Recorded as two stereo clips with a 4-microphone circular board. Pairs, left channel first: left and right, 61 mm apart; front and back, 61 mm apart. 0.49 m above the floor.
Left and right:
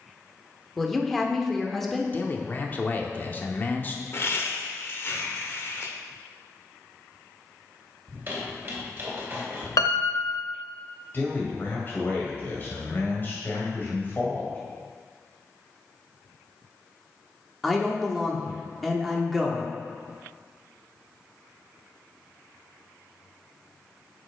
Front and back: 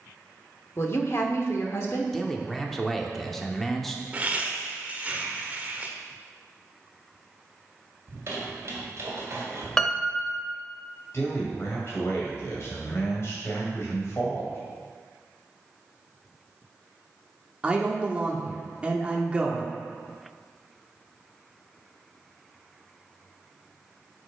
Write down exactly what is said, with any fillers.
Will you have me for your husband? Dilly raps away at this and demands, Dilly raps away at this and the man staggers and falls. I don't belong here, and I'm going.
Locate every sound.
0.8 s a woman speaking: straight ahead, 1.0 m
2.1 s a man speaking: 85° left, 0.7 m
4.1 s laughter: 120° left, 1.1 m
8.1 s a squeak: 140° right, 2 m
9.8 s a piano: 80° left, 0.6 m
11.1 s a man speaking: 35° left, 2.5 m
17.6 s a man speaking: 175° left, 0.8 m